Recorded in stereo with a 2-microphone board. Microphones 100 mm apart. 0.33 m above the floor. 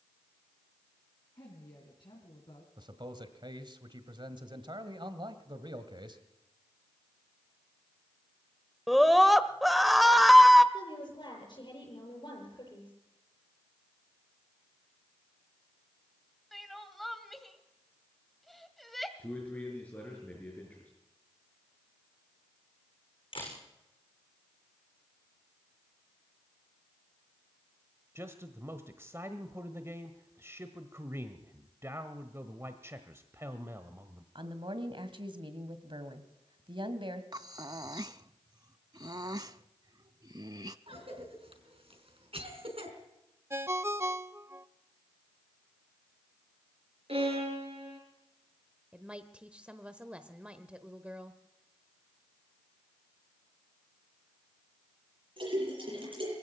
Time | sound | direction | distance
1.4 | a woman speaking | 50° left (ahead or behind) | 3.5 m
2.8 | a man speaking | 50° right (ahead or behind) | 1.6 m
8.9 | a scream | centre (ahead or behind) | 0.9 m
10.7 | a woman speaking | 50° left (ahead or behind) | 8.5 m
16.5 | crying | centre (ahead or behind) | 1.7 m
19.2 | a man speaking | 15° left (ahead or behind) | 5.5 m
23.3 | a camera shutter | 55° left (ahead or behind) | 7.5 m
28.1 | a man speaking | 25° right (ahead or behind) | 1.1 m
34.4 | a woman speaking | 55° right (ahead or behind) | 1.9 m
37.3 | breathing | 40° right (ahead or behind) | 0.6 m
40.9 | a cough | 70° right (ahead or behind) | 4.5 m
43.5 | a ringtone | 25° right (ahead or behind) | 0.6 m
47.1 | a violin | 75° right (ahead or behind) | 5 m
48.9 | a woman speaking | 10° right (ahead or behind) | 0.9 m
55.4 | a splash | 55° right (ahead or behind) | 8.5 m